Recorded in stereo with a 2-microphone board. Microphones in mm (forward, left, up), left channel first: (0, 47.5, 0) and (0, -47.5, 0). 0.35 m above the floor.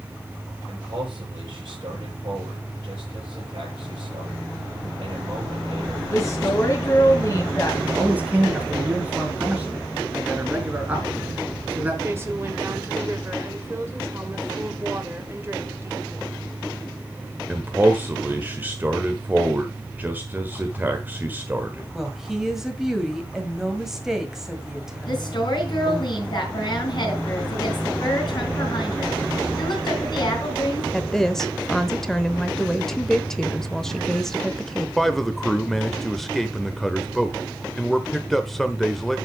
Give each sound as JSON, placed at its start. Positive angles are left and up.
{"t": 0.7, "sound": "a man speaking", "side_deg": -50, "distance_m": 6.0}
{"t": 6.1, "sound": "a woman speaking", "side_deg": 35, "distance_m": 2.0}
{"t": 7.8, "sound": "a man speaking", "side_deg": -15, "distance_m": 4.5}
{"t": 12.0, "sound": "a woman speaking", "side_deg": -25, "distance_m": 1.5}
{"t": 17.5, "sound": "a man speaking", "side_deg": -20, "distance_m": 1.3}
{"t": 21.9, "sound": "a woman speaking", "side_deg": -5, "distance_m": 1.8}
{"t": 25.1, "sound": "a woman speaking", "side_deg": 50, "distance_m": 3.5}
{"t": 30.9, "sound": "a woman speaking", "side_deg": 5, "distance_m": 0.9}
{"t": 35.0, "sound": "a man speaking", "side_deg": 5, "distance_m": 0.8}